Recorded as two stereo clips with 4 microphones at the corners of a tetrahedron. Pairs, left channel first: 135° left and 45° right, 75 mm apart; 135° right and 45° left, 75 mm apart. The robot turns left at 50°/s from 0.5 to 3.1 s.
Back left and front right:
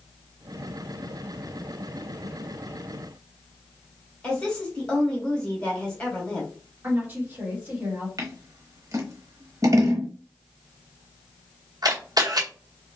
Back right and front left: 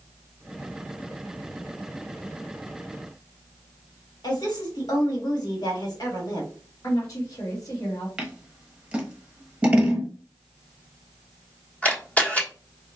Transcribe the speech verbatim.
As this is the only Woozy that has ever lived, I'm not too curious to hear how...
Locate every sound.
4.2 s a woman speaking: 150° right, 1.9 m
6.8 s a woman speaking: 110° right, 2.0 m
8.2 s scissors: 25° right, 1.0 m
11.8 s a camera shutter: 65° right, 1.1 m